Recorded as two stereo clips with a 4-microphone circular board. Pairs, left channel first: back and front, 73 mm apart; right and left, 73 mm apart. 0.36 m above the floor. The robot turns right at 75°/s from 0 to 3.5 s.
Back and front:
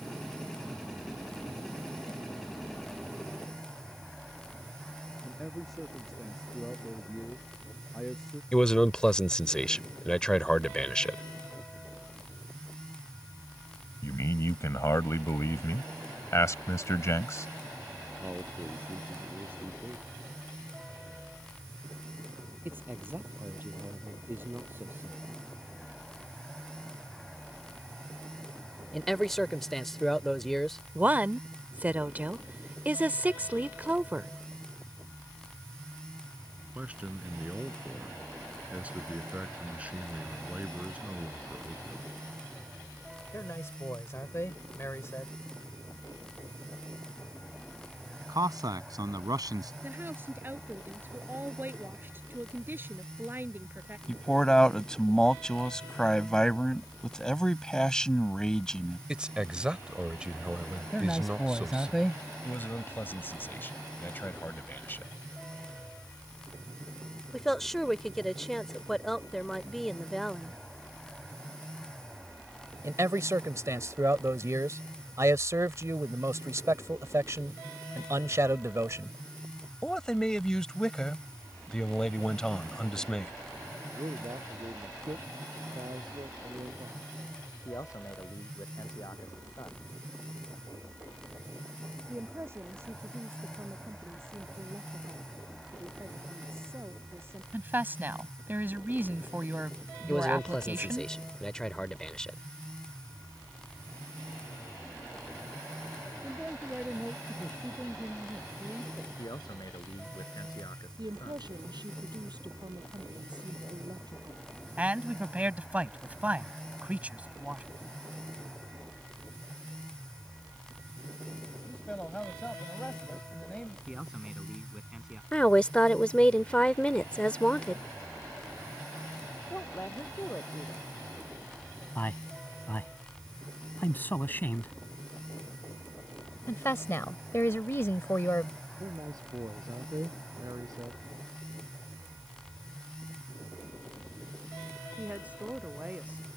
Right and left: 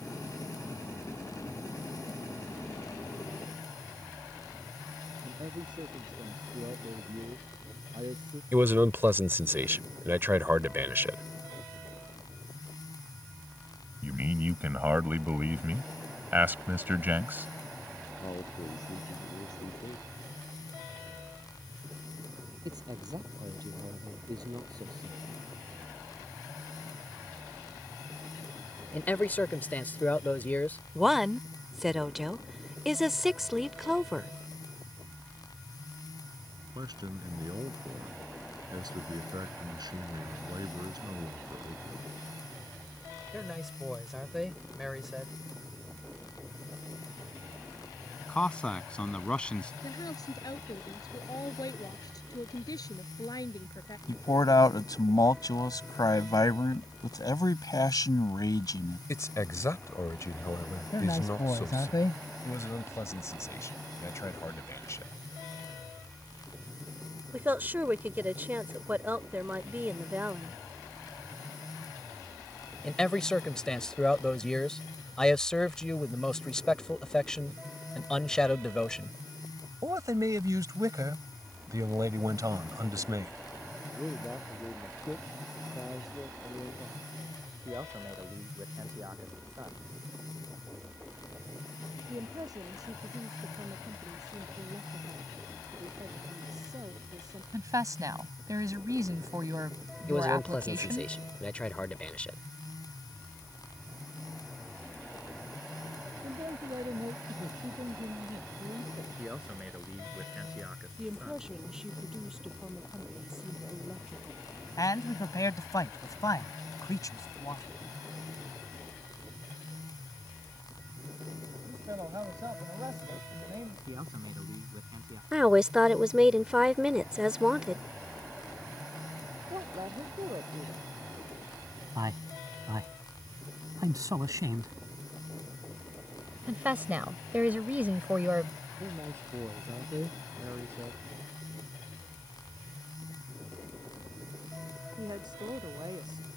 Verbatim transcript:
It was an unpleasant sensation, and I tried hard to banish it. You mean you can hardly believe me? Asked Mister Jenks. Its exact origin, however, is not so simple. In every circumstance throughout those years... One, said Ojo, is a six-leaved clover. Question in the old form as to the effect of machinery on labor is no longer open. They're nice boys, aren't they? Mary said. Cossacks on the Russians. The house and outbuildings were all whitewashed to a condition of blinding perfection. He poured out a tumultuous cry, vibrant with every passion raging. Its exact origin, however, They're is nice not boys, so aren't they? It was an unpleasant sensation, and I tried hard to banish it. We felt sure we could get a chance at what else there might be in the valley. In every circumstance throughout those years, I have served you with the most respectful affection and unshadowed devotion. Or they may have used wicker, the young lady went on, undismayed. He also made a league with Antiochus' son. The impressions he produced upon the company seemed electrified. So confess now. There is a reason for your, your It was an unpleasant sensation, and I tried hard to banish it. He also made a league with Antiochus' The impression she produced upon the company seemed electrical. And we prepared to fight with fire, creatures of water. This fellow held us up and arrested us in the name. He also made a league with Antiochus. I always thought it was made in five minutes, as wanted. What let her do it, Peter? I, I, I'm so ashamed. Confess now. There is a reason for your... They're nice boys, aren't they? Mary said. He had stored away a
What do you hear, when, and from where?
5.2 s a man speaking: 90° left
8.5 s a man speaking: 110° left
14.0 s a man speaking: 145° left
18.2 s a man speaking: 60° right
22.6 s a man speaking: 60° left
28.9 s a man speaking: 100° right
30.9 s a woman speaking: 5° left
36.8 s a man speaking: 70° left
43.3 s a man speaking: 175° left
48.2 s a man speaking: 15° right
49.8 s a woman speaking: 60° right
54.1 s a man speaking: 100° right
59.1 s a man speaking: 70° right
60.9 s a man speaking: 90° right
62.4 s a man speaking: 125° right
67.3 s a woman speaking: 100° left
72.8 s a man speaking: 15° right
79.8 s a man speaking: 100° left
83.9 s a man speaking: straight ahead
87.7 s a man speaking: 140° left
92.1 s a woman speaking: 55° left
97.5 s a woman speaking: 60° left
100.1 s a man speaking: 120° right
106.2 s a man speaking: 80° left
109.2 s a man speaking: 170° left
111.0 s a woman speaking: 10° left
114.8 s a man speaking: 65° right
121.7 s a man speaking: 110° left
123.9 s a man speaking: 80° left
125.3 s a woman speaking: 145° left
129.5 s a woman speaking: 115° left
131.9 s a man speaking: 120° left
136.5 s a woman speaking: 145° left
138.8 s a man speaking: 35° left
145.0 s a woman speaking: 70° left